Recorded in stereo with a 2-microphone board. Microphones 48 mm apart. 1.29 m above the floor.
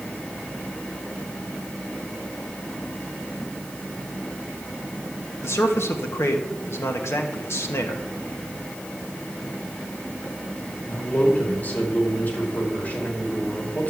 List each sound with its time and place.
5.4 s a man speaking: 75° left (ahead or behind), 2 m
10.8 s a man speaking: 35° left (ahead or behind), 4.5 m